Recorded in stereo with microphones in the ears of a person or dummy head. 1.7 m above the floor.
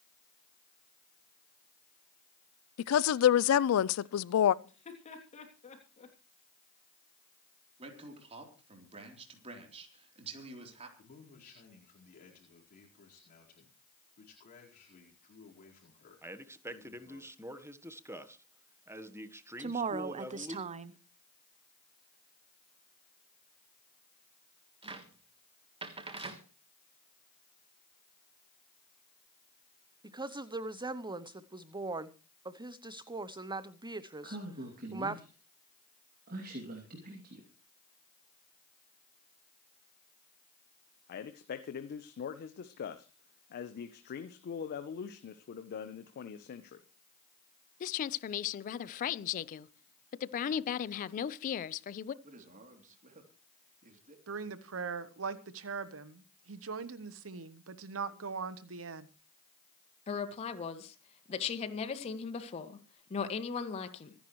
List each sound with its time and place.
2.8 s a woman speaking: 80° left, 0.6 m
4.6 s laughter: 40° left (ahead or behind), 3 m
7.8 s a man speaking: 35° right (ahead or behind), 3.5 m
11.0 s a man speaking: 45° left (ahead or behind), 4.5 m
16.2 s a man speaking: 15° right (ahead or behind), 1.3 m
19.6 s a woman speaking: 35° right (ahead or behind), 0.8 m
24.8 s a cupboard door: 30° right (ahead or behind), 1.5 m
30.0 s a woman speaking: 25° right (ahead or behind), 0.8 m
34.2 s a man speaking: 50° right (ahead or behind), 2.5 m
41.1 s a man speaking: 50° left (ahead or behind), 0.9 m
47.8 s a woman speaking: 45° left (ahead or behind), 0.8 m
52.2 s a man speaking: 45° right (ahead or behind), 3 m
54.3 s a woman speaking: 75° right (ahead or behind), 1.1 m
60.1 s a woman speaking: 35° left (ahead or behind), 1.8 m